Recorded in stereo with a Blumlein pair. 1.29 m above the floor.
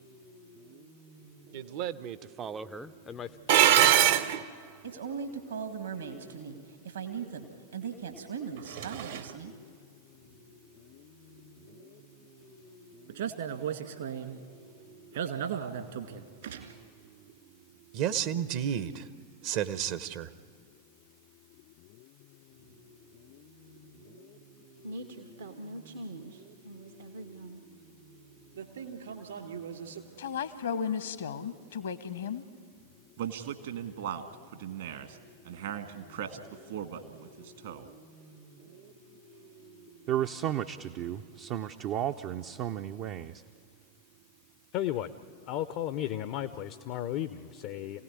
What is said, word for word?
It led me to follow her, and my... It's only to call the mermaids to me, if I need them, and they can't swim in the sky, you see. But just then a voice exclaimed, "There's another of them, Tumpkin." "Yes, indeed," said his sister. Nature felt no change and was ever young. The thing comes on you as a surprise. Shall I throw in a stone to waken him? Von Schlichten and Blount put in theirs, and Harrington pressed the floor button with his toe. There was so much to do, so much to alter in so many ways. Tell you what, I'll call a meeting at my place tomorrow evening, say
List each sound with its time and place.
1.5 s a man speaking: 55° right, 0.9 m; by 3.4 s 35° left, 0.6 m
3.5 s dishes clattering: 55° right, 0.9 m
4.8 s a woman speaking: 70° right, 2.0 m
8.6 s a drawer: 65° right, 1.4 m
13.1 s a man speaking: 60° right, 2.0 m
16.4 s a gunshot: 65° right, 2 m
17.9 s a man speaking: 45° right, 0.8 m
24.8 s a woman speaking: 65° right, 1.0 m
28.6 s a man speaking: 65° right, 3 m
30.2 s a woman speaking: 65° left, 1.2 m
33.2 s a man speaking: 60° right, 1.8 m
40.1 s a man speaking: 40° right, 0.6 m
44.7 s a man speaking: 45° left, 0.6 m